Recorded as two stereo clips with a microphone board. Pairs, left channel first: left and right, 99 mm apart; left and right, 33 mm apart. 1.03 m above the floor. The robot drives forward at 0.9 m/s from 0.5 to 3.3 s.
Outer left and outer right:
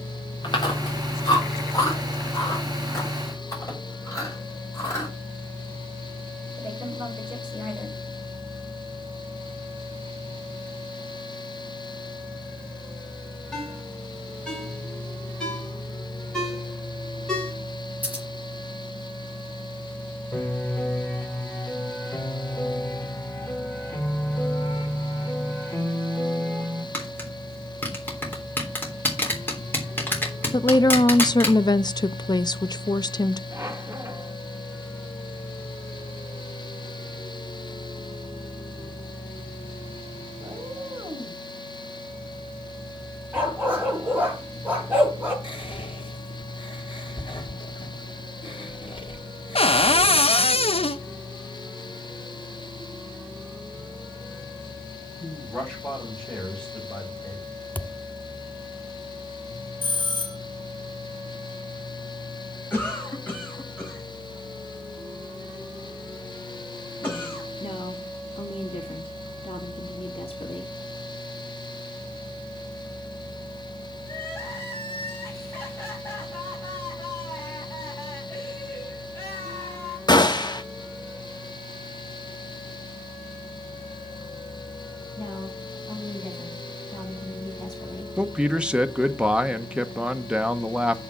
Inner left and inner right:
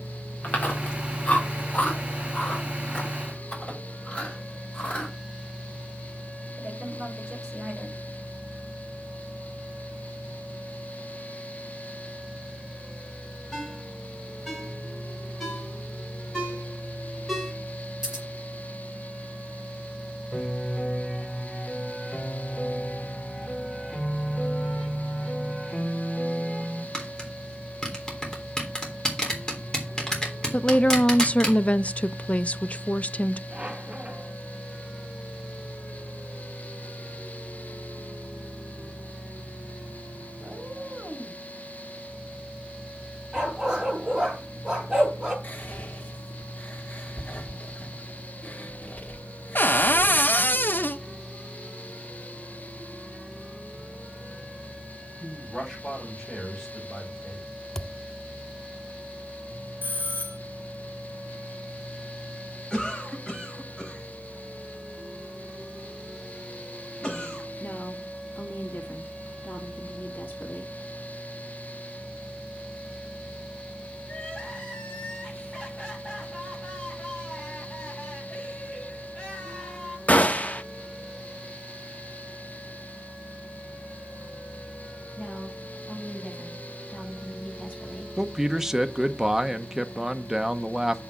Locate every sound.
0.4 s chewing: 50° left (ahead or behind), 3.5 m; by 5.1 s 30° left (ahead or behind), 5.5 m
6.6 s a woman speaking: 10° right (ahead or behind), 5 m
13.5 s a ringtone: 10° left (ahead or behind), 4 m
18.0 s scissors: 15° right (ahead or behind), 4 m
20.3 s a piano: 25° left (ahead or behind), 2.5 m
26.9 s tapping: 20° left (ahead or behind), 3.5 m
30.5 s a woman speaking: 45° left (ahead or behind), 0.6 m
33.5 s a squeak: 25° right (ahead or behind), 1.1 m
40.4 s a cat meowing: 40° right (ahead or behind), 1.8 m
43.3 s a dog barking: 15° right (ahead or behind), 4.5 m
45.4 s whispering: 55° left (ahead or behind), 2 m
49.5 s a cupboard door: 75° left (ahead or behind), 0.5 m
55.2 s a man speaking: 10° left (ahead or behind), 6 m
57.8 s a thud: 20° left (ahead or behind), 0.5 m
59.8 s a bell: 50° right (ahead or behind), 3.5 m
62.7 s a cough: 20° left (ahead or behind), 5 m
67.6 s a woman speaking: 70° left (ahead or behind), 2 m
74.0 s crying: 25° left (ahead or behind), 4 m
80.1 s a gunshot: 45° left (ahead or behind), 0.8 m
85.2 s a woman speaking: 40° left (ahead or behind), 6 m
88.2 s a man speaking: 10° right (ahead or behind), 0.8 m